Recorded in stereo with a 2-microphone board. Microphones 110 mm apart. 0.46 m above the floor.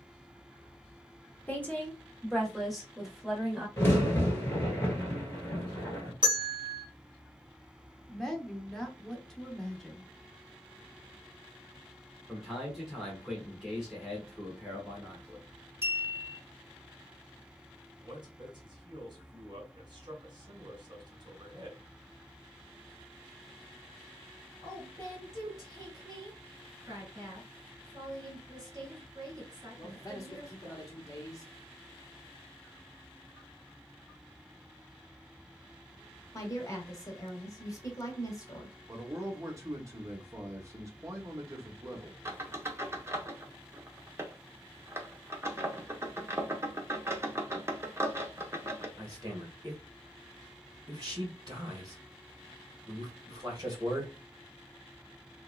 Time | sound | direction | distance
1.5 | a woman speaking | 15° left (ahead or behind) | 0.9 m
3.8 | a crack | 20° left (ahead or behind) | 1.3 m
6.2 | a bell | 40° right (ahead or behind) | 1.2 m
8.1 | a woman speaking | 5° left (ahead or behind) | 0.8 m
12.3 | a man speaking | 5° right (ahead or behind) | 0.9 m
15.8 | a clink | 25° right (ahead or behind) | 1.7 m
18.0 | a man speaking | 45° right (ahead or behind) | 1.6 m
24.6 | a woman speaking | 35° right (ahead or behind) | 2 m
29.8 | a man speaking | 30° left (ahead or behind) | 1.2 m
36.3 | a woman speaking | 30° left (ahead or behind) | 1.2 m
38.9 | a man speaking | 30° right (ahead or behind) | 0.8 m
42.2 | a squeak | 25° right (ahead or behind) | 0.5 m
49.0 | a man speaking | 35° right (ahead or behind) | 1.4 m